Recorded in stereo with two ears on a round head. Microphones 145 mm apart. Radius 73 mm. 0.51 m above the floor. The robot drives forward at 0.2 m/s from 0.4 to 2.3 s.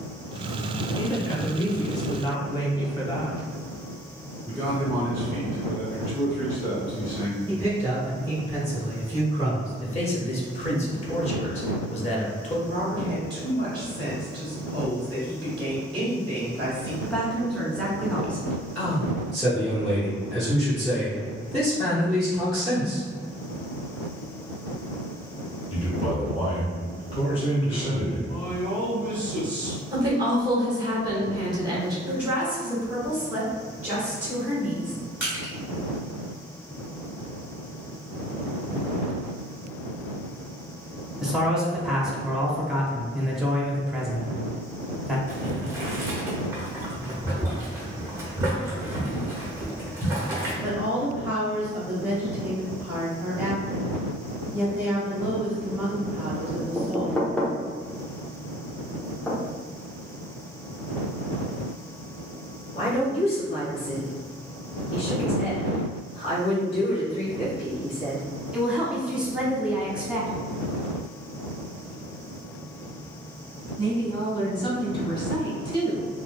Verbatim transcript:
Even Epimetheus would not blame me for that. We got him on his feet, but after two or three steps, he sang. He picked up and ate pensively a few crumbs. The face of this prince of torturers was that of total robbery. He had too much sense to suppose that he could gain anything by seeing. The bathrooms are exactly opposite. Ah, said the young lady, as who should say, this man at least talks sense. You do by the wire. Tarzan descended. I always suspect. Something awful has happened, panted Enge. Her dress was a purple slip just to her knees. The sorrows of the past are all forgotten in the joy of the present. That but all the powers of the vegetative part are active, yet they are the lowest among the powers of the soul. Why don't you supply the city? He shook his head. I wouldn't do it at three fifty, he said. It will help me through splendidly, I expect. Maybe I'll learn something to recite, too.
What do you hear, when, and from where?
1.0 s a woman speaking: 20° left (ahead or behind), 0.9 m; by 3.5 s 25° left (ahead or behind), 0.8 m
4.5 s a man speaking: 10° left (ahead or behind), 0.9 m
7.5 s a man speaking: 20° left (ahead or behind), 1.4 m
9.8 s a man speaking: 40° left (ahead or behind), 0.8 m
12.7 s a woman speaking: 25° right (ahead or behind), 1.9 m
17.0 s a woman speaking: 5° left (ahead or behind), 0.8 m
18.8 s a man speaking: 5° left (ahead or behind), 1.5 m
25.7 s a man speaking: 35° left (ahead or behind), 0.9 m
28.3 s a man speaking: 45° right (ahead or behind), 1.4 m
29.9 s a woman speaking: 25° right (ahead or behind), 1.3 m
32.1 s a woman speaking: 10° right (ahead or behind), 1.7 m
35.2 s crushing: 15° right (ahead or behind), 1.6 m
41.2 s a man speaking: 5° right (ahead or behind), 0.7 m
45.3 s boiling: 20° right (ahead or behind), 1.0 m
50.6 s a woman speaking: 10° right (ahead or behind), 0.7 m
56.5 s knocking: 5° left (ahead or behind), 0.7 m
62.7 s a woman speaking: 40° left (ahead or behind), 1.0 m
68.5 s a woman speaking: 5° right (ahead or behind), 0.6 m
73.8 s a woman speaking: 30° left (ahead or behind), 1.4 m